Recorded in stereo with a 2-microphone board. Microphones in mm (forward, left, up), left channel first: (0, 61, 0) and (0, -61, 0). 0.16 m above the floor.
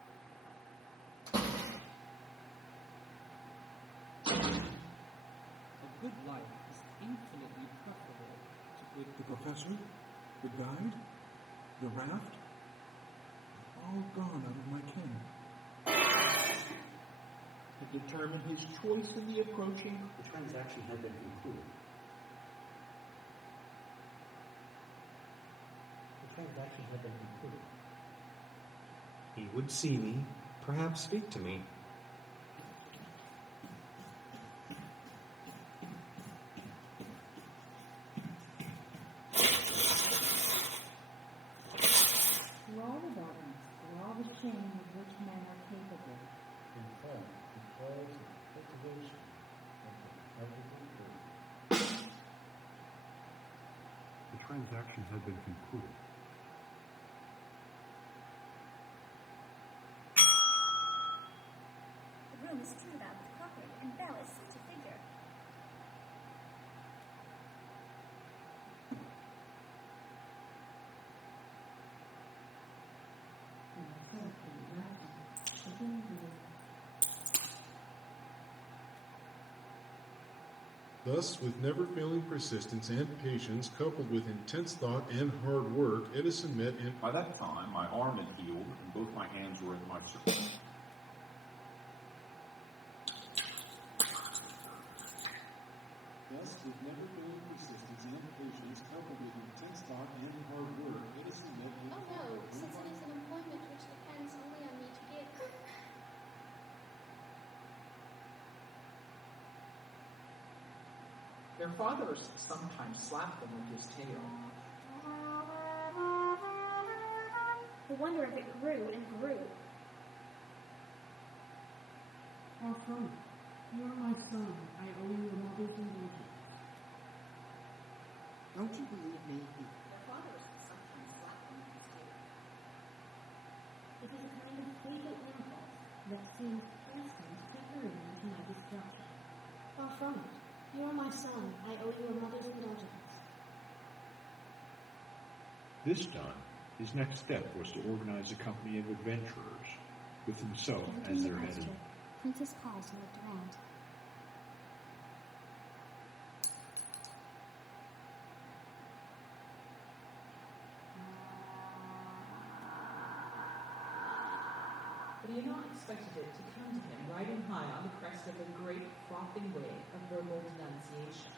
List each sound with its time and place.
1.3 s a door slam: 30° right (ahead or behind), 3 m
4.2 s a door slam: 45° right (ahead or behind), 4.5 m
5.8 s a man speaking: 60° right (ahead or behind), 3 m
9.2 s a man speaking: 55° right (ahead or behind), 2.5 m
15.9 s dishes clattering: 10° right (ahead or behind), 6 m
17.8 s a man speaking: 35° right (ahead or behind), 3.5 m
20.2 s a man speaking: 30° right (ahead or behind), 9 m
26.2 s a man speaking: 75° right (ahead or behind), 5 m
29.4 s a man speaking: centre (ahead or behind), 3 m
32.6 s running footsteps: 10° right (ahead or behind), 7.5 m; by 40.2 s 80° right, 9.5 m
39.3 s tearing paper: 65° right (ahead or behind), 2 m
42.7 s a woman speaking: 60° right (ahead or behind), 3.5 m
46.7 s a man speaking: 65° right (ahead or behind), 4 m
51.7 s a snare drum: 5° right (ahead or behind), 3.5 m
54.3 s a man speaking: 15° right (ahead or behind), 1.3 m
60.2 s a bell: 15° right (ahead or behind), 2 m
62.3 s a woman speaking: 20° right (ahead or behind), 2.5 m
68.7 s a cupboard door: 80° right, 8 m
73.8 s a woman speaking: 15° left (ahead or behind), 8 m
75.4 s a crack: 70° right (ahead or behind), 5 m
81.0 s a man speaking: 5° left (ahead or behind), 2 m
87.0 s a man speaking: 15° right (ahead or behind), 4 m
90.3 s a snare drum: 70° left (ahead or behind), 0.5 m
93.1 s chewing: 50° right (ahead or behind), 3 m
96.3 s a man speaking: 70° right (ahead or behind), 8 m
101.9 s a woman speaking: centre (ahead or behind), 6 m
105.3 s a gasp: 10° right (ahead or behind), 5.5 m
111.6 s a woman speaking: 10° right (ahead or behind), 7.5 m
114.1 s a flute: 25° left (ahead or behind), 1.2 m
117.9 s a woman speaking: 20° right (ahead or behind), 3 m
122.6 s a woman speaking: 20° left (ahead or behind), 3.5 m
128.5 s a man speaking: 30° right (ahead or behind), 1.7 m
129.9 s a woman speaking: 50° right (ahead or behind), 9.5 m
134.0 s a woman speaking: 20° left (ahead or behind), 6.5 m
139.8 s a woman speaking: 65° right (ahead or behind), 5 m
145.8 s a man speaking: 10° right (ahead or behind), 3 m
150.7 s a woman speaking: 30° right (ahead or behind), 1.3 m
156.4 s a clink: 20° right (ahead or behind), 0.8 m
160.9 s frying: 45° right (ahead or behind), 5 m
165.2 s a woman speaking: 5° right (ahead or behind), 6 m